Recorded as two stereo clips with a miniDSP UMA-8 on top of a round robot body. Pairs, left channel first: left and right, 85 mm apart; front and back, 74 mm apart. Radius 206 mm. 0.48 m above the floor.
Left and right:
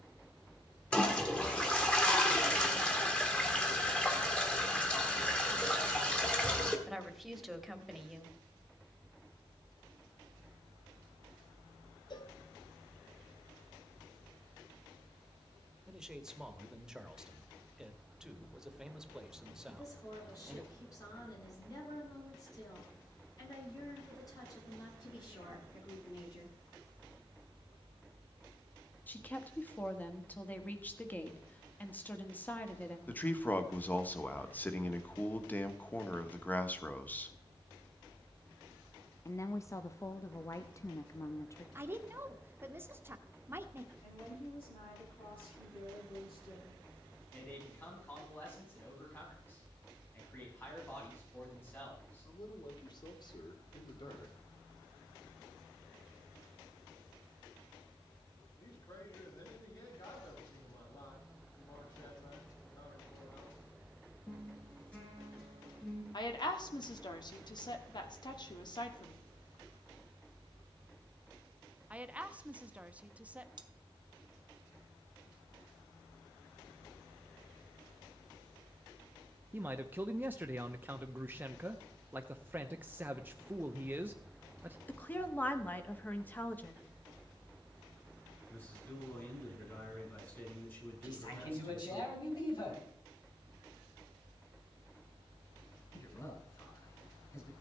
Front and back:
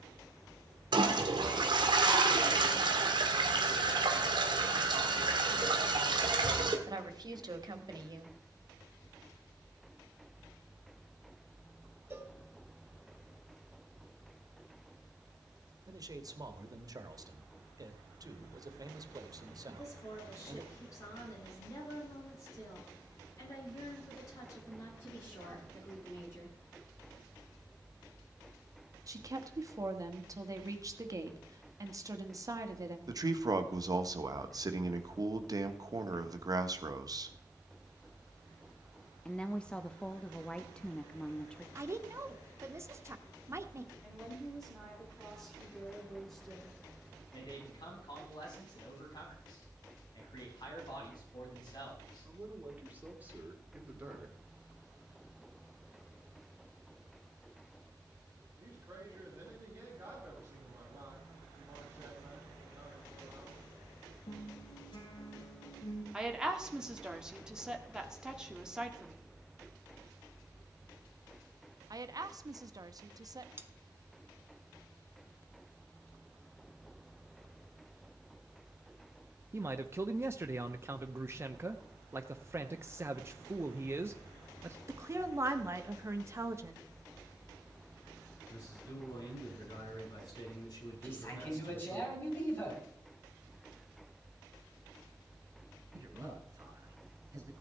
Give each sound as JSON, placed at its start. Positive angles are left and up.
{"t": 0.9, "sound": "a toilet flushing", "azimuth_deg": 165, "distance_m": 1.7}
{"t": 6.9, "sound": "a woman speaking", "azimuth_deg": 180, "distance_m": 1.8}
{"t": 12.1, "sound": "a cowbell", "azimuth_deg": 120, "distance_m": 1.2}
{"t": 15.9, "sound": "a man speaking", "azimuth_deg": -170, "distance_m": 1.7}
{"t": 19.7, "sound": "a woman speaking", "azimuth_deg": 45, "distance_m": 7.0}
{"t": 25.0, "sound": "a woman speaking", "azimuth_deg": 60, "distance_m": 9.5}
{"t": 29.1, "sound": "a woman speaking", "azimuth_deg": 155, "distance_m": 1.8}
{"t": 33.1, "sound": "a man speaking", "azimuth_deg": 160, "distance_m": 1.4}
{"t": 39.2, "sound": "a woman speaking", "azimuth_deg": 70, "distance_m": 1.0}
{"t": 41.8, "sound": "a woman speaking", "azimuth_deg": -145, "distance_m": 1.5}
{"t": 44.0, "sound": "a woman speaking", "azimuth_deg": 85, "distance_m": 6.5}
{"t": 47.3, "sound": "a man speaking", "azimuth_deg": 25, "distance_m": 5.0}
{"t": 52.2, "sound": "a man speaking", "azimuth_deg": 115, "distance_m": 2.5}
{"t": 58.6, "sound": "a man speaking", "azimuth_deg": 120, "distance_m": 5.5}
{"t": 64.3, "sound": "a guitar", "azimuth_deg": 15, "distance_m": 4.0}
{"t": 66.1, "sound": "a woman speaking", "azimuth_deg": 100, "distance_m": 2.0}
{"t": 71.9, "sound": "a woman speaking", "azimuth_deg": -160, "distance_m": 1.1}
{"t": 73.6, "sound": "cutlery clinking", "azimuth_deg": -120, "distance_m": 0.8}
{"t": 79.5, "sound": "a man speaking", "azimuth_deg": -145, "distance_m": 0.9}
{"t": 84.9, "sound": "a woman speaking", "azimuth_deg": 150, "distance_m": 1.6}
{"t": 88.5, "sound": "a man speaking", "azimuth_deg": 25, "distance_m": 9.0}
{"t": 91.0, "sound": "a man speaking", "azimuth_deg": 60, "distance_m": 6.0}
{"t": 95.9, "sound": "a man speaking", "azimuth_deg": 140, "distance_m": 6.0}